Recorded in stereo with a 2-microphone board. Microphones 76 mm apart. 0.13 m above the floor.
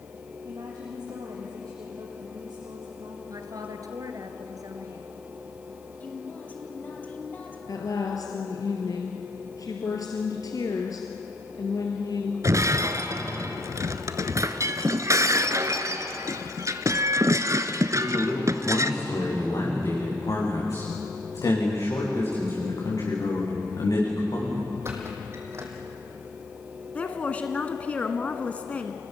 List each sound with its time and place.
0.5 s a woman speaking: 55° right (ahead or behind), 4 m
3.3 s a woman speaking: 55° right (ahead or behind), 2 m
6.0 s a woman speaking: 20° left (ahead or behind), 3.5 m
7.7 s a woman speaking: 55° left (ahead or behind), 2.5 m
12.4 s breaking glass: 45° right (ahead or behind), 0.9 m
17.9 s a man speaking: 55° left (ahead or behind), 8.5 m
24.9 s a squeak: 35° right (ahead or behind), 3.5 m
26.9 s a woman speaking: 20° left (ahead or behind), 1.0 m